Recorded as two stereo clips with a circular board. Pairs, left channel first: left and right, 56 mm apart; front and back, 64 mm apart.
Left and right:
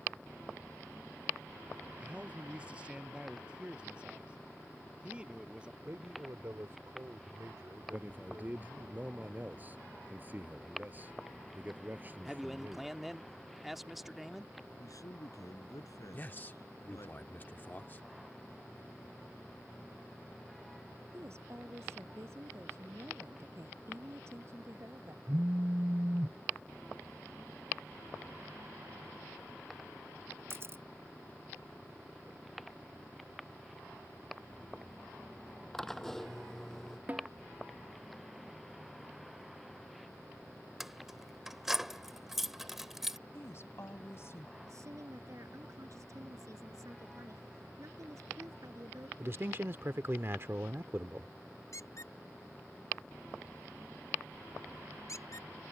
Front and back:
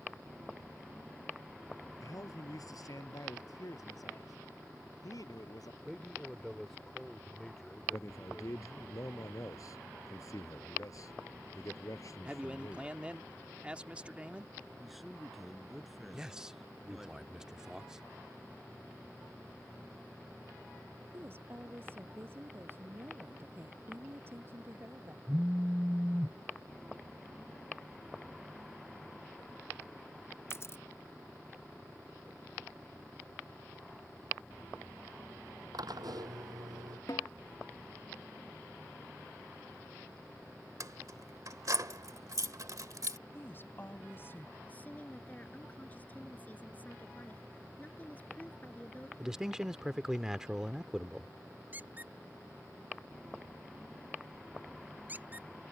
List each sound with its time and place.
2.0 s a man speaking: 20° right; by 5.7 s 15° right
5.8 s a man speaking: 80° right
7.9 s a man speaking: 30° right
12.2 s a man speaking: 165° right
14.8 s a man speaking: 90° left
16.1 s a man speaking: 110° left
21.1 s a woman speaking: 125° right
25.3 s a phone buzzing: 105° right
30.5 s a camera shutter: 45° right
35.7 s a drill: 175° left
37.1 s a snare drum: 25° right
40.8 s keys jangling: 175° right
43.3 s a woman speaking: 55° left
44.7 s a woman speaking: 65° right
49.2 s a man speaking: 105° right
51.7 s a squeak: 120° left